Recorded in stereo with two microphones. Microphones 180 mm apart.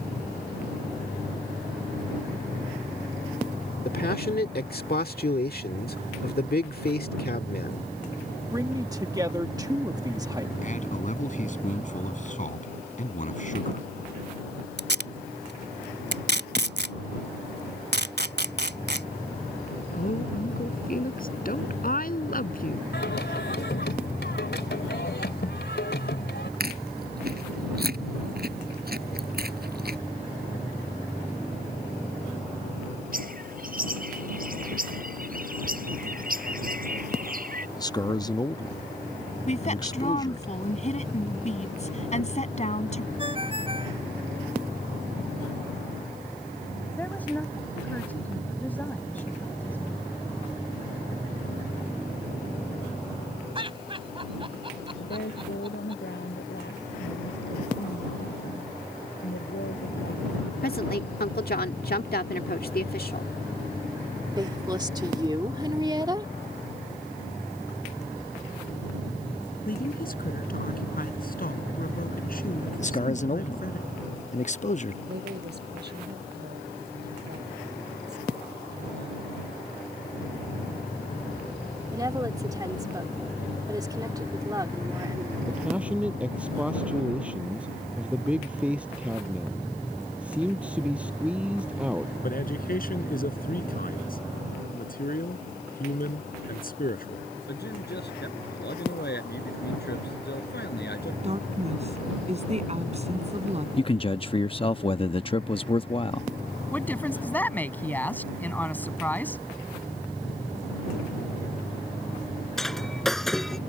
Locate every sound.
3.9 s a man speaking: 60° left (ahead or behind)
8.5 s a man speaking: 20° right (ahead or behind)
10.6 s a man speaking: 45° left (ahead or behind)
14.8 s tape being pulled: 70° right (ahead or behind)
19.9 s a woman speaking: 55° left (ahead or behind)
22.9 s singing: 70° left (ahead or behind)
26.6 s chewing: 60° right (ahead or behind)
33.1 s a bird: 55° right (ahead or behind)
37.8 s a man speaking: 20° left (ahead or behind)
39.5 s a woman speaking: 40° left (ahead or behind)
43.2 s a ringtone: 30° right (ahead or behind)
47.0 s a woman speaking: 10° left (ahead or behind)
53.5 s laughter: 30° right (ahead or behind)
55.0 s a woman speaking: 85° left
60.6 s a woman speaking: 60° left (ahead or behind)
64.4 s a woman speaking: 25° right (ahead or behind)
69.7 s a woman speaking: 55° left (ahead or behind)
72.8 s a man speaking: 40° left (ahead or behind)
75.1 s a woman speaking: 70° right (ahead or behind)
81.9 s a woman speaking: 20° right (ahead or behind)
85.5 s a man speaking: 5° right (ahead or behind)
92.2 s a man speaking: 55° left (ahead or behind)
97.5 s a man speaking: 70° left (ahead or behind)
101.2 s a woman speaking: 40° right (ahead or behind)
103.8 s a man speaking: 30° left (ahead or behind)
106.7 s a woman speaking: 10° left (ahead or behind)
112.6 s breaking glass: centre (ahead or behind)